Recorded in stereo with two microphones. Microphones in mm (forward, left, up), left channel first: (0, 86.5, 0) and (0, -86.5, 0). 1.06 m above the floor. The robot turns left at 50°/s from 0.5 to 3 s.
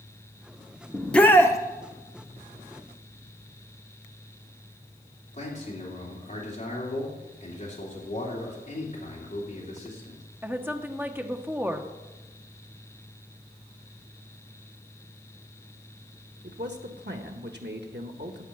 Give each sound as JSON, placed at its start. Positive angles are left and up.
{"t": 0.9, "sound": "a shout", "azimuth_deg": 175, "distance_m": 0.5}
{"t": 5.3, "sound": "a man speaking", "side_deg": 45, "distance_m": 3.0}
{"t": 10.4, "sound": "a woman speaking", "side_deg": -10, "distance_m": 0.8}
{"t": 16.4, "sound": "a man speaking", "side_deg": -80, "distance_m": 0.9}